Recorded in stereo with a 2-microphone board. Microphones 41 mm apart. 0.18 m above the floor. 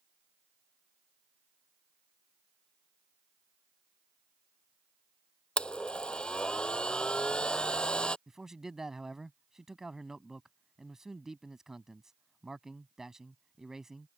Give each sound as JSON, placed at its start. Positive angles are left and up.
{"t": 5.6, "sound": "a blender", "side_deg": 25}
{"t": 8.3, "sound": "a man speaking", "side_deg": -10}